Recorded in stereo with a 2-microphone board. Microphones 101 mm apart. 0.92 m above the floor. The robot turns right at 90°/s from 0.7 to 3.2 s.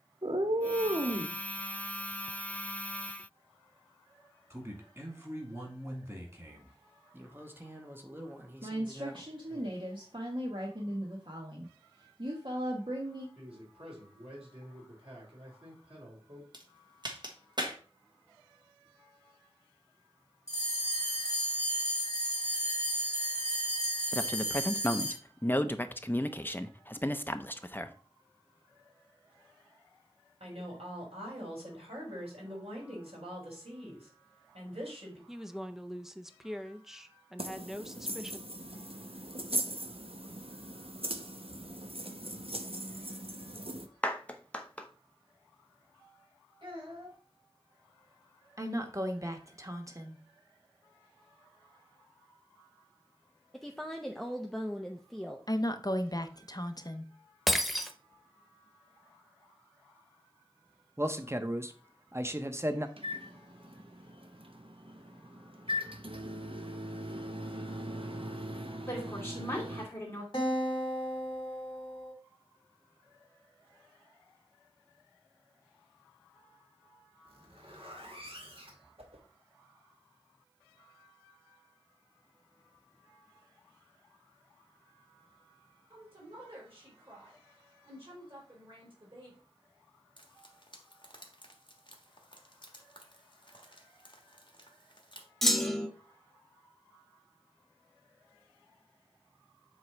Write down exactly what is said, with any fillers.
So did everyone when they came. The opposed hand was a little one. He My instruction to the natives finally ripened into the following. You fella, bring me... It is a present wedged in with the pack, and I think Petal... Oh. Up to the present moment, no direct communication has been established with her. I know all isles and harbors and the windings of all the seas, and this should be... He was going to lose his peerage, and had no suspicion. I'm not going back to Taunton. If you find an old bone in the field... I'm not going back to Taunton. Well said, Caderousse. I should have said no... But of course she might have heard a noise. She cried, and jumped up and ran to the baby.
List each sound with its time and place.
0.2 s a cat meowing: 120° right, 0.7 m; by 1.4 s 60° right, 0.7 m
4.5 s a man speaking: 30° right (ahead or behind), 2.0 m
7.1 s a man speaking: 20° right (ahead or behind), 0.9 m
8.6 s a woman speaking: 55° right (ahead or behind), 1.1 m
13.3 s a man speaking: 70° right (ahead or behind), 3.5 m
16.5 s a crack: 45° right (ahead or behind), 1.3 m
20.5 s a bell: 30° left (ahead or behind), 1.8 m
24.1 s a man speaking: 20° left (ahead or behind), 0.6 m
30.4 s a woman speaking: 80° right, 3.5 m
35.3 s a woman speaking: 5° right (ahead or behind), 0.5 m
37.4 s keys jangling: 70° right (ahead or behind), 0.6 m
44.0 s a clap: 15° left (ahead or behind), 0.8 m
46.6 s a child speaking: 50° right (ahead or behind), 3 m
48.6 s a woman speaking: 30° right (ahead or behind), 1.0 m
53.5 s a woman speaking: centre (ahead or behind), 0.6 m
55.5 s a woman speaking: 40° left (ahead or behind), 0.6 m
57.5 s breaking glass: centre (ahead or behind), 0.6 m
61.0 s a man speaking: 25° right (ahead or behind), 0.6 m
63.0 s a microwave: 60° right (ahead or behind), 0.6 m
68.9 s a woman speaking: 25° left (ahead or behind), 2.5 m
70.3 s a guitar: 50° left (ahead or behind), 2 m
77.2 s a zipper: 65° right (ahead or behind), 1.9 m
79.0 s a whoosh: 80° right, 1.1 m
85.9 s a woman speaking: 60° right (ahead or behind), 4 m
90.2 s frying: 50° left (ahead or behind), 1.2 m
95.4 s a clunk: 5° left (ahead or behind), 0.9 m